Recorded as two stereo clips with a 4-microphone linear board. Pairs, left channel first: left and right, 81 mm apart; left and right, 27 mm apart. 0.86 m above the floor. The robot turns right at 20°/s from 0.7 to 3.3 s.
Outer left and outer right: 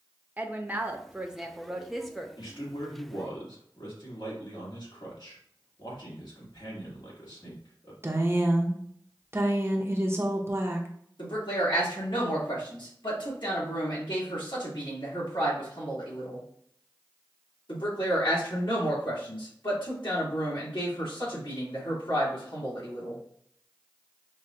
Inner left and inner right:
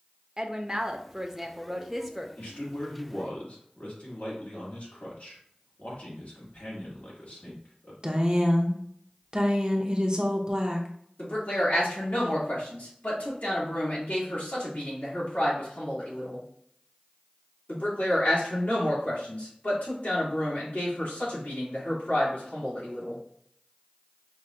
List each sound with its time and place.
0.4 s a woman speaking: 25° right, 0.6 m; by 2.3 s 5° left, 0.6 m
2.4 s a man speaking: 70° left (ahead or behind), 1.9 m; by 7.9 s 65° left (ahead or behind), 1.9 m
8.0 s a woman speaking: 30° right (ahead or behind), 0.7 m
11.2 s a man speaking: 70° left (ahead or behind), 1.9 m
17.7 s a man speaking: 70° left (ahead or behind), 2 m